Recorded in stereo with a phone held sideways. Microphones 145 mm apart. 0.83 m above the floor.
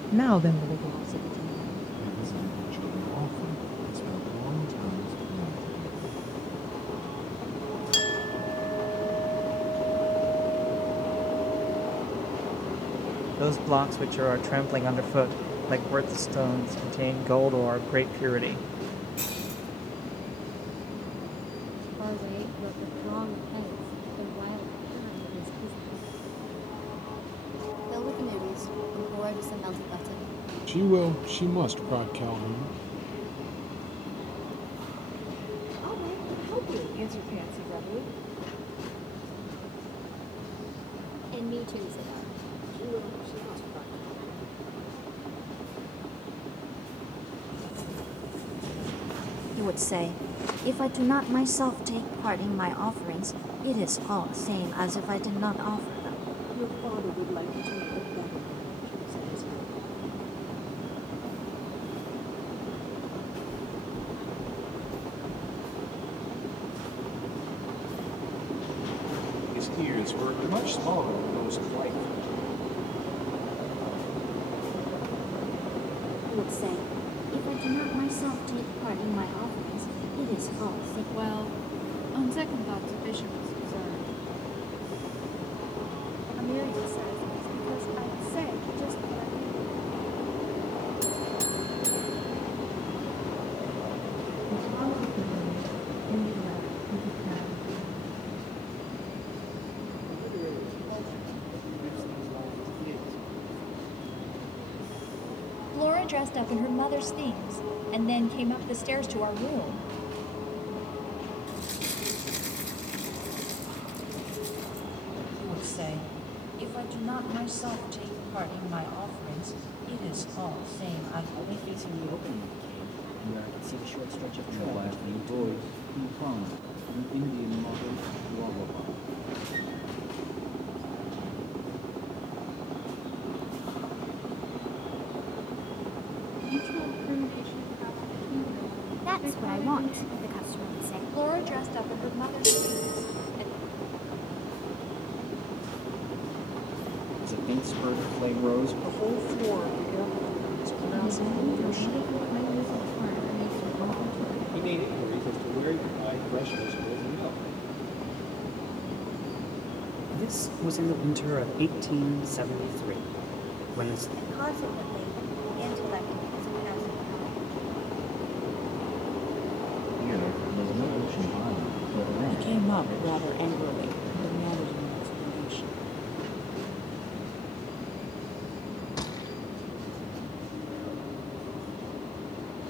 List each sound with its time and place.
0.1 s a woman speaking: 10° left (ahead or behind), 0.6 m; by 1.9 s 25° right (ahead or behind), 2.5 m
2.0 s a man speaking: 50° right (ahead or behind), 6 m
7.9 s a clink: 35° left (ahead or behind), 0.8 m
13.4 s a man speaking: 20° right (ahead or behind), 0.6 m
19.2 s breaking glass: 40° right (ahead or behind), 6.5 m
22.0 s a woman speaking: 35° right (ahead or behind), 0.8 m
27.9 s a woman speaking: 25° right (ahead or behind), 1.3 m
30.7 s a man speaking: 45° right (ahead or behind), 0.5 m
35.8 s a woman speaking: 60° right (ahead or behind), 2.5 m
41.3 s a woman speaking: 35° right (ahead or behind), 1.2 m
42.7 s a man speaking: 30° right (ahead or behind), 2.5 m
47.5 s a bird: 15° left (ahead or behind), 1.1 m
49.6 s a woman speaking: 20° right (ahead or behind), 1.2 m
56.5 s a woman speaking: 30° right (ahead or behind), 1.9 m
63.5 s footsteps: 80° right, 7 m; by 65.5 s 75° right (ahead or behind), 6.5 m
69.5 s a man speaking: 40° right (ahead or behind), 6.5 m
76.3 s a woman speaking: 40° right (ahead or behind), 2.5 m
81.1 s a woman speaking: 15° right (ahead or behind), 2.5 m
86.4 s a woman speaking: 15° right (ahead or behind), 1.5 m
91.0 s a buzzer: 15° right (ahead or behind), 3.5 m
94.5 s a woman speaking: 80° right, 8 m
100.1 s a man speaking: 50° right (ahead or behind), 3 m
105.7 s a woman speaking: 55° left (ahead or behind), 1.4 m
111.5 s crumpling: 60° right (ahead or behind), 6.5 m
115.4 s a woman speaking: 35° right (ahead or behind), 5.5 m
121.3 s a man speaking: 50° right (ahead or behind), 2.5 m
124.5 s a man speaking: 45° right (ahead or behind), 1.4 m
129.5 s a flute: 35° right (ahead or behind), 1.4 m
136.4 s a woman speaking: 60° right (ahead or behind), 8.5 m
139.1 s a woman speaking: 10° right (ahead or behind), 0.6 m
141.1 s a woman speaking: 25° left (ahead or behind), 3 m
142.4 s a chime: 65° left (ahead or behind), 1.0 m
147.2 s a man speaking: 45° right (ahead or behind), 1.4 m
148.8 s a woman speaking: 20° left (ahead or behind), 2.5 m
150.9 s a woman speaking: 85° right, 7 m
154.5 s a man speaking: 50° right (ahead or behind), 2.5 m
160.1 s a man speaking: 25° right (ahead or behind), 2.5 m
164.2 s a woman speaking: 25° right (ahead or behind), 4.5 m
170.0 s a man speaking: 75° right (ahead or behind), 6.5 m
172.3 s a woman speaking: 40° left (ahead or behind), 0.9 m
179.0 s a gunshot: 25° left (ahead or behind), 0.7 m